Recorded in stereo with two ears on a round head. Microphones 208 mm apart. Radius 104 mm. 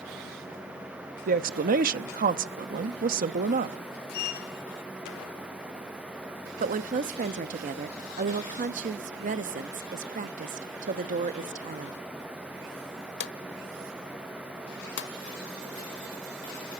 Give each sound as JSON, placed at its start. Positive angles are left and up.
{"t": 1.3, "sound": "a woman speaking", "side_deg": -35, "distance_m": 0.7}
{"t": 4.1, "sound": "a sliding door", "side_deg": 50, "distance_m": 4.5}
{"t": 6.6, "sound": "a woman speaking", "side_deg": -35, "distance_m": 0.6}
{"t": 13.2, "sound": "a drawer", "side_deg": 50, "distance_m": 1.1}